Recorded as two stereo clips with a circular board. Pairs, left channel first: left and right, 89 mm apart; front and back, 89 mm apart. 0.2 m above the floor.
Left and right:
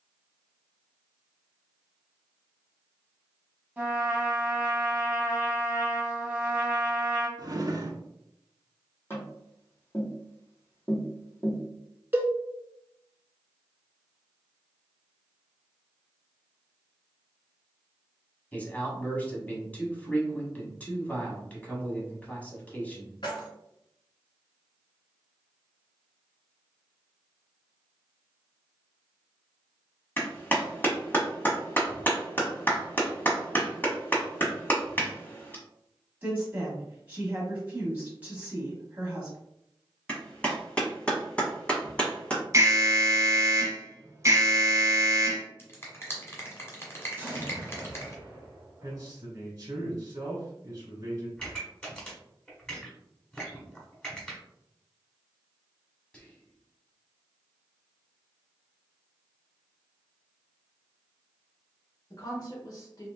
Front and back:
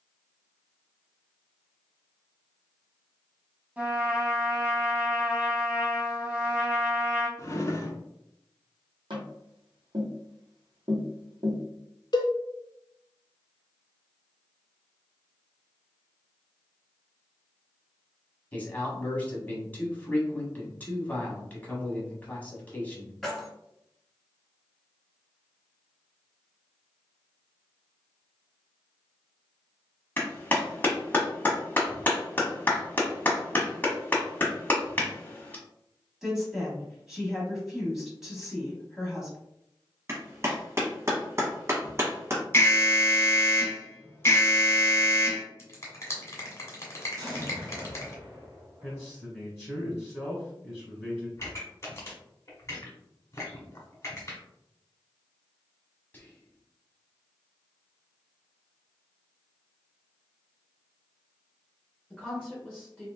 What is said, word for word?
His outbursts had been too frequent and too violent to come within the classification. Since then, she had refused to see her husband. Hence, the nature itself is related The concert was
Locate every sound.
3.8 s a trumpet: 135° right, 0.9 m
7.4 s a drawer: 50° right, 0.5 m
9.1 s tapping: 155° left, 1.6 m
12.1 s a cowbell: 25° right, 0.7 m
18.5 s a man speaking: 45° left, 1.1 m
23.2 s keys jangling: 90° left, 1.2 m
30.2 s a clap: 45° left, 1.0 m
36.2 s a woman speaking: 105° right, 1.0 m
40.1 s a clap: 155° left, 1.0 m
42.5 s an alarm: 50° right, 0.9 m
45.6 s a finger snap: 40° left, 1.3 m
47.2 s an explosion: 150° right, 1.4 m
48.8 s a man speaking: 95° right, 1.3 m
51.4 s a pop: 15° left, 1.3 m
56.1 s whispering: 35° left, 1.1 m
62.1 s a woman speaking: 105° left, 1.5 m